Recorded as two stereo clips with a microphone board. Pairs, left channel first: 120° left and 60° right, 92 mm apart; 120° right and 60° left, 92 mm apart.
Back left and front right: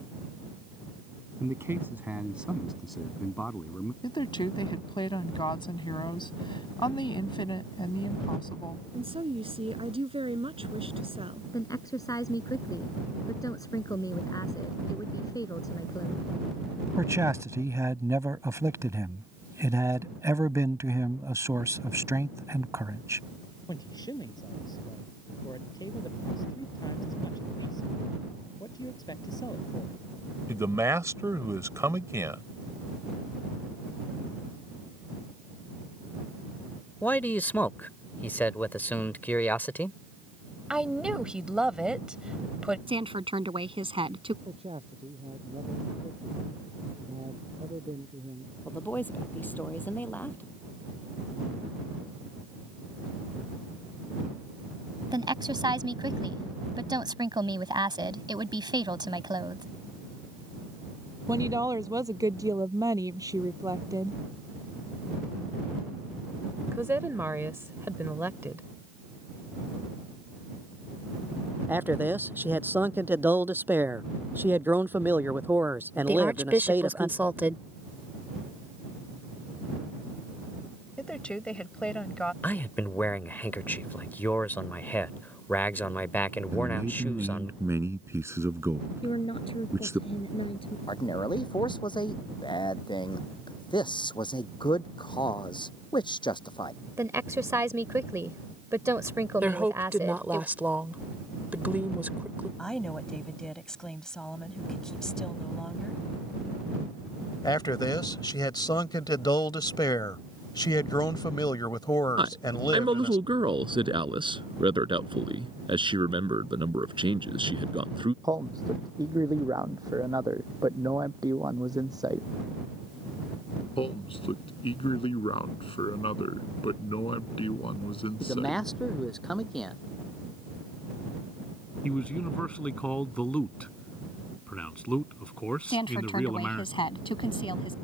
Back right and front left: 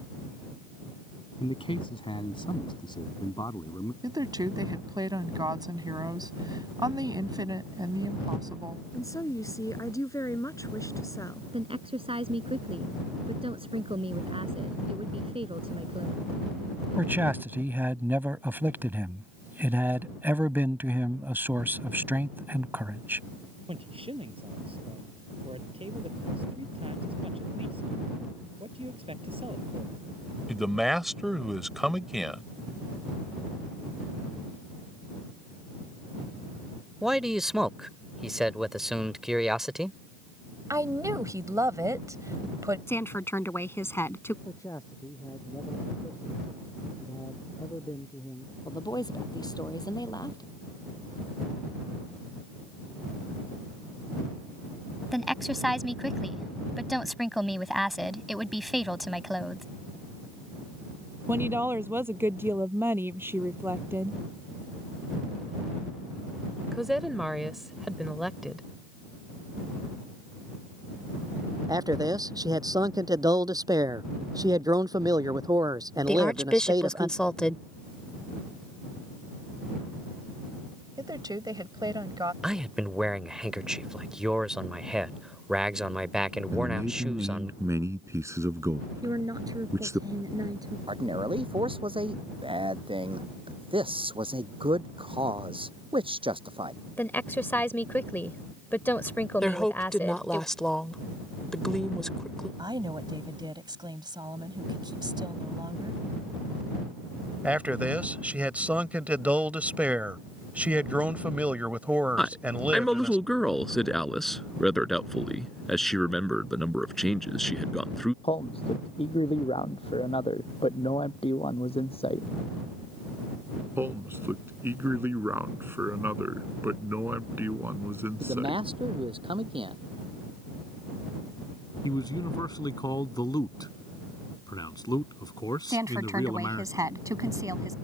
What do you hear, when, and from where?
1.4 s a man speaking: 115° right; by 3.9 s 170° right
4.0 s a woman speaking: 100° left
8.9 s a woman speaking: 65° right
11.5 s a woman speaking: 70° left
17.0 s a man speaking: 5° right
23.7 s a man speaking: 75° left
30.5 s a man speaking: 25° right
37.0 s a man speaking: 135° left
40.7 s a woman speaking: 20° left
42.9 s a woman speaking: 55° right
44.5 s a man speaking: 65° right
48.6 s a woman speaking: 170° right
55.1 s a woman speaking: 30° right
61.3 s a woman speaking: 5° right
66.7 s a woman speaking: 25° right
71.7 s a man speaking: 10° left
76.1 s a woman speaking: 55° right
81.0 s a woman speaking: 45° left
82.4 s a man speaking: 130° left
86.5 s a man speaking: straight ahead
89.0 s a woman speaking: 105° left
90.9 s a man speaking: 85° left
97.0 s a woman speaking: 75° right
99.4 s a woman speaking: 45° right
102.6 s a woman speaking: 40° left
107.4 s a man speaking: 130° left
112.2 s a man speaking: 35° right
118.2 s a man speaking: 110° right
123.8 s a man speaking: 125° left
128.2 s a man speaking: 35° left
131.8 s a man speaking: 165° right
135.7 s a woman speaking: 110° left